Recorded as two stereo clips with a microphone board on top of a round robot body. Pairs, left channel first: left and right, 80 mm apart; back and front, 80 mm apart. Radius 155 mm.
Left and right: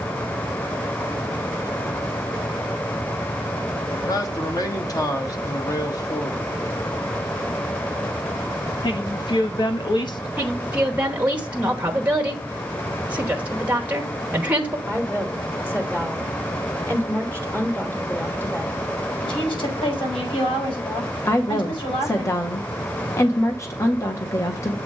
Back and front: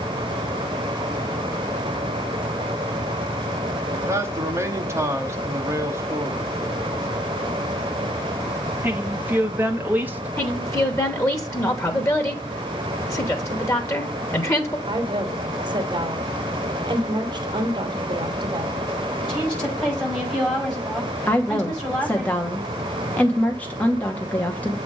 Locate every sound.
3.9 s a man speaking: 55° left, 1.5 m
8.8 s a woman speaking: 70° left, 1.3 m
10.4 s a woman speaking: 150° right, 1.1 m
14.9 s a woman speaking: 20° left, 1.4 m
19.2 s a woman speaking: 100° left, 5.5 m
21.3 s a woman speaking: 120° left, 1.1 m